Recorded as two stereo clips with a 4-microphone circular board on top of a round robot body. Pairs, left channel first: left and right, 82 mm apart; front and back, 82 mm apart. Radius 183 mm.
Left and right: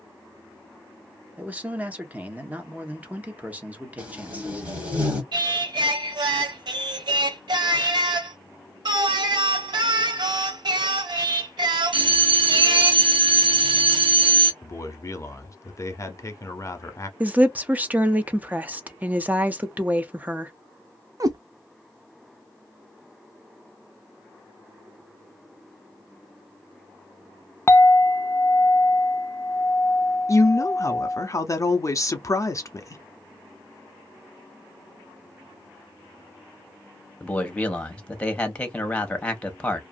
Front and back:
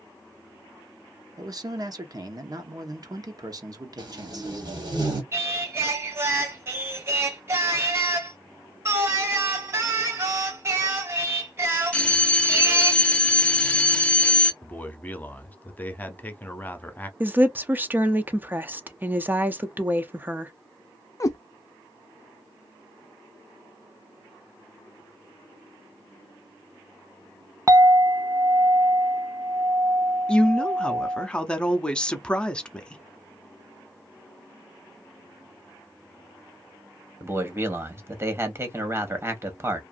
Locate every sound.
1.4 s a man speaking: 155° right, 1.1 m
4.0 s tape being pulled: 160° right, 1.6 m
5.3 s singing: 120° right, 0.6 m
11.9 s a bell: 75° right, 0.6 m
14.6 s a man speaking: 60° left, 1.0 m
17.2 s a woman speaking: 140° right, 0.8 m
21.2 s a cat meowing: 50° right, 0.6 m
27.7 s a clink: 145° left, 0.6 m
30.3 s a woman speaking: 70° left, 1.0 m
37.2 s a man speaking: 155° left, 1.3 m